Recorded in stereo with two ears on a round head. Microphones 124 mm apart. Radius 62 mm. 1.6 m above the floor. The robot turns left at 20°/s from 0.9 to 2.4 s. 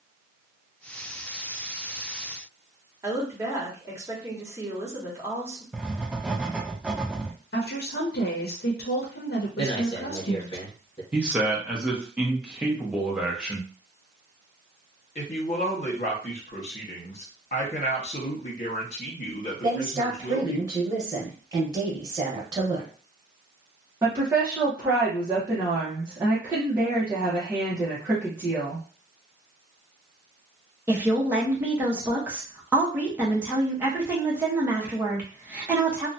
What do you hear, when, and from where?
3.0 s a woman speaking: 20° right (ahead or behind), 1.3 m
5.7 s writing: 5° right (ahead or behind), 0.5 m
7.5 s a woman speaking: 85° left, 0.7 m
9.6 s a man speaking: 40° left (ahead or behind), 1.5 m
11.1 s a man speaking: 5° right (ahead or behind), 0.8 m
15.2 s a woman speaking: 50° left (ahead or behind), 1.2 m
19.6 s a woman speaking: 35° right (ahead or behind), 1.0 m
24.0 s a woman speaking: 15° right (ahead or behind), 0.9 m
30.9 s a woman speaking: 15° right (ahead or behind), 0.9 m